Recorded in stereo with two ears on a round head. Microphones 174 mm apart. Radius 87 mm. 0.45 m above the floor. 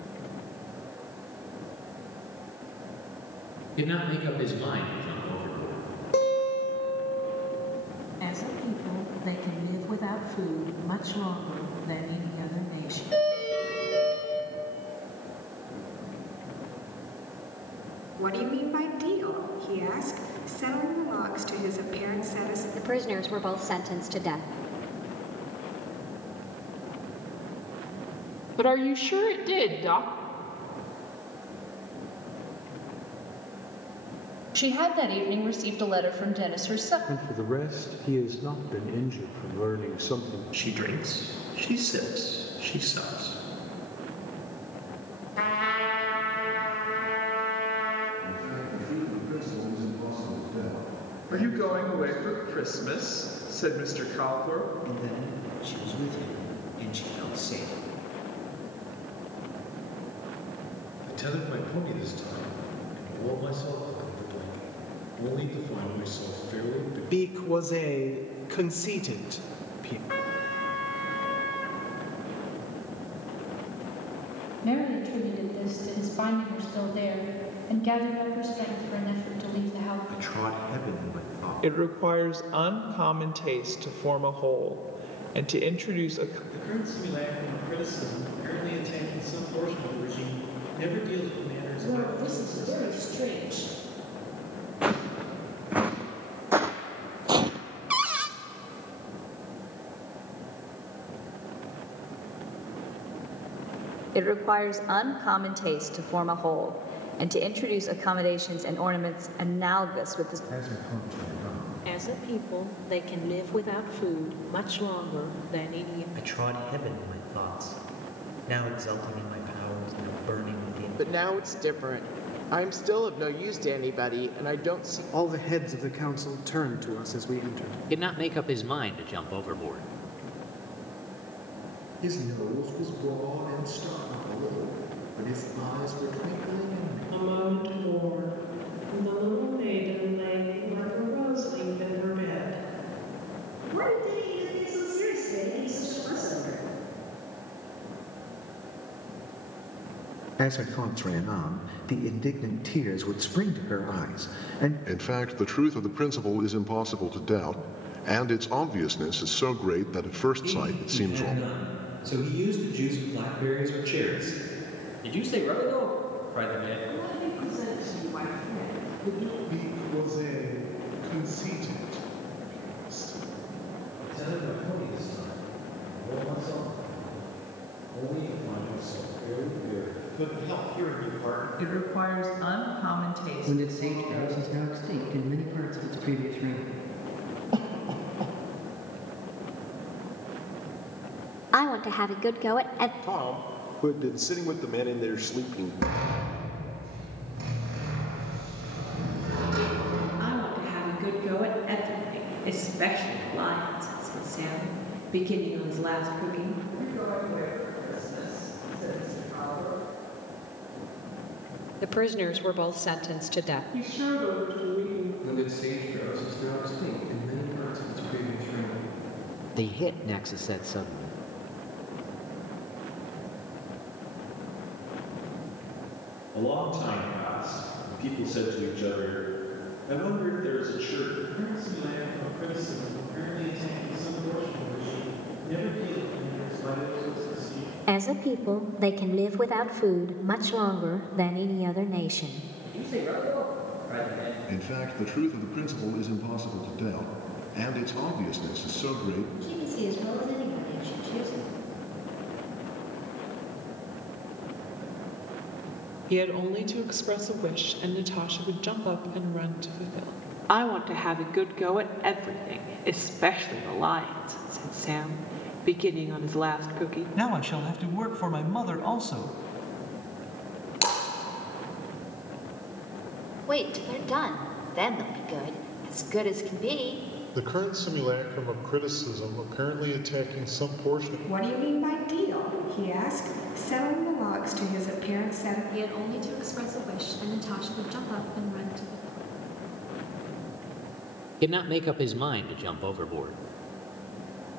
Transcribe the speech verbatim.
Could not make up his mind to jump overboard. As a people, they can live without food much longer than any other nation. What do you mean by deal? He asked, settling the logs to his apparent satisfaction. The prisoners were both sentenced to death. But are you sure it did, Doc? She had that evening received a letter from Dennis herself. And for the rest, he has not been injured from learning something. She drinks, she sips, she sucks. Are you going away for Christmas? Said Mister Calthorpe. And then she was with him, and she felt safe. I tethered my pony this time, and walled myself up with the blanket, only to find myself fairly big. Beak was a conceited people. Mary attributed this to his finding her still there, and gathered up her strength for an effort to leave the house. I trod heaven with thought. It requires uncommon taste to form a whole, and to introduce a... The current simulacrum of criticism, apparently attacking some portion of the regime, never deals with matters well, about... Well, this is very strange. It requires uncommon taste to form a whole, and to introduce accommodations and ornaments analogous with this. As a people, they can live without food much longer than any. I trod heaven in my thoughts, now exulting in my powers, now burning within. But now it's different. I am still of no use to anybody, and I don't see... All the heads of the council turned to us as we entered. He could not make up his mind to jump overboard. His nose was broad and stuck up a little, but his eyes were twinkling and... A moment more, and the little maiden lay like a rose leaf in her bed. Why did they take it so seriously and make such a fuss over it? As her thoughts ran on, the indignant tears would spring to her eyes, and... In fact, the truth of the principle is impossible to doubt, and its obviousness is so great that at first sight it seems wrong. None. So he used the juice of blackberries or cherries. Did you say rubber though? Cried the man. Well, I presented to you, my friend. The beak was a conceited beast. I tethered my pony this time, and rolled myself, only to find myself very weary. Couldn't help hearing you, partner. It requires uncommon taste. Wounded sage-grouse is now extinct in many parts of its previous reign. I want to have a good go at Ed. Tom, who had been sitting with the men in there sleeping. I want to have a good go at everything, especially lions, said Sam, beginning on his last cooking. We're going away for Christmas, said Mister Calthorpe. The prisoners were both sentenced to death. He shuddered to leave. The good sage-grouse is now extinct in many parts of its previous reign. They hit, Nexus said suddenly. A long time passed, and people said to each other, I wonder if there is a church. The current simulacrum of criticism apparently attacking some portion of the regime never deal with matters like those received. As a people, they can live without food much longer than any other nation. Did you say rubber? Cried the man. In fact, the truth of the principle is impossible to doubt, and its obviousness is so great. She can see as well as anybody if she chooses. He had only to express a wish, and Natasha would jump up and run to fulfill. I want to have a good go at everything, especially the lions, said Sam, beginning on his last cookie. Now I shall have to work for my mother also. Wait till they're done. Then they'll be good. As good as can be. The current simulacrum of criticism apparently attacking some portion. What do you mean by deal? He asked, settling the logs to his apparent satisfaction. He had only to express a wish, and Natasha would jump up and run to the... He could not make up his mind to jump overboard.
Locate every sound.
3.8 s a man speaking: 80° left, 7 m
6.1 s a guitar: 60° left (ahead or behind), 5 m
8.2 s a woman speaking: 20° left (ahead or behind), 3 m
13.1 s a doorbell: 5° left (ahead or behind), 9 m
18.2 s a woman speaking: 75° right (ahead or behind), 3 m
22.8 s a woman speaking: centre (ahead or behind), 1.0 m
28.6 s a woman speaking: 30° left (ahead or behind), 1.1 m
34.5 s a woman speaking: 25° right (ahead or behind), 2 m
37.1 s a man speaking: 15° left (ahead or behind), 1.2 m
40.5 s a man speaking: 50° right (ahead or behind), 4.5 m
45.4 s a trumpet: 55° left (ahead or behind), 4 m
48.2 s a man speaking: 55° right (ahead or behind), 7 m
51.3 s a woman speaking: 55° left (ahead or behind), 4.5 m
54.9 s a man speaking: 65° left (ahead or behind), 5.5 m
61.1 s a man speaking: 80° left, 6.5 m
67.1 s a man speaking: 35° left (ahead or behind), 1.1 m
70.1 s a trumpet: 50° left (ahead or behind), 2 m
74.6 s a woman speaking: 45° left (ahead or behind), 3 m
80.1 s a man speaking: 75° left (ahead or behind), 5 m
81.6 s a woman speaking: 35° right (ahead or behind), 1.1 m
86.5 s a man speaking: 65° left (ahead or behind), 9.5 m
91.8 s a woman speaking: 25° right (ahead or behind), 8.5 m
94.8 s footsteps: 5° right (ahead or behind), 2.5 m; by 97.7 s 30° right (ahead or behind), 0.7 m
97.9 s a cupboard door: 10° right (ahead or behind), 0.6 m
104.2 s a woman speaking: 20° right (ahead or behind), 1.0 m
110.5 s a man speaking: 5° right (ahead or behind), 2.5 m
111.8 s a woman speaking: 40° left (ahead or behind), 1.4 m
116.2 s a man speaking: 55° right (ahead or behind), 2 m
121.0 s a woman speaking: 20° right (ahead or behind), 0.8 m
125.1 s a man speaking: 20° left (ahead or behind), 1.1 m
127.9 s a man speaking: 5° left (ahead or behind), 0.8 m
132.0 s a man speaking: 75° right (ahead or behind), 6.5 m
137.1 s a woman speaking: 70° right (ahead or behind), 8.5 m
143.7 s a woman speaking: 70° right (ahead or behind), 5.5 m
150.4 s a man speaking: 25° left (ahead or behind), 1.3 m
154.9 s a man speaking: centre (ahead or behind), 0.8 m
160.4 s a man speaking: 20° right (ahead or behind), 8 m
165.0 s a man speaking: 35° left (ahead or behind), 5.5 m
166.9 s a woman speaking: 15° left (ahead or behind), 4.5 m
169.5 s a man speaking: 35° right (ahead or behind), 7.5 m
174.0 s a man speaking: 20° left (ahead or behind), 8 m
180.0 s a man speaking: 80° left, 8.5 m
181.6 s a woman speaking: 65° left (ahead or behind), 3 m
183.5 s a man speaking: 40° right (ahead or behind), 3 m
187.5 s a cough: 25° right (ahead or behind), 1.9 m
191.5 s a woman speaking: 15° left (ahead or behind), 0.8 m
193.0 s a man speaking: 20° left (ahead or behind), 1.5 m
195.8 s a sliding door: 55° right (ahead or behind), 7.5 m
200.2 s a woman speaking: 15° right (ahead or behind), 6.5 m
206.7 s a woman speaking: 30° right (ahead or behind), 6 m
211.8 s a woman speaking: 45° left (ahead or behind), 1.0 m
213.7 s a woman speaking: 35° right (ahead or behind), 3.5 m
215.2 s a man speaking: 85° left, 8 m
219.6 s a man speaking: 25° left (ahead or behind), 0.8 m
226.3 s a man speaking: 75° left (ahead or behind), 8.5 m
231.2 s a man speaking: centre (ahead or behind), 7.5 m
237.9 s a woman speaking: 15° right (ahead or behind), 1.1 m
242.7 s a man speaking: 15° right (ahead or behind), 6.5 m
244.5 s a man speaking: 45° left (ahead or behind), 3.5 m
249.4 s a woman speaking: 35° left (ahead or behind), 7.5 m
256.1 s a woman speaking: 45° right (ahead or behind), 1.4 m
260.5 s a woman speaking: 10° right (ahead or behind), 1.3 m
267.2 s a man speaking: 5° left (ahead or behind), 1.9 m
270.8 s a splash: 35° left (ahead or behind), 6 m
273.5 s a woman speaking: 5° left (ahead or behind), 2.0 m
277.4 s a man speaking: 25° right (ahead or behind), 1.8 m
281.3 s a woman speaking: 40° left (ahead or behind), 4.5 m
285.7 s a woman speaking: 5° right (ahead or behind), 5 m
291.4 s a man speaking: 30° right (ahead or behind), 0.8 m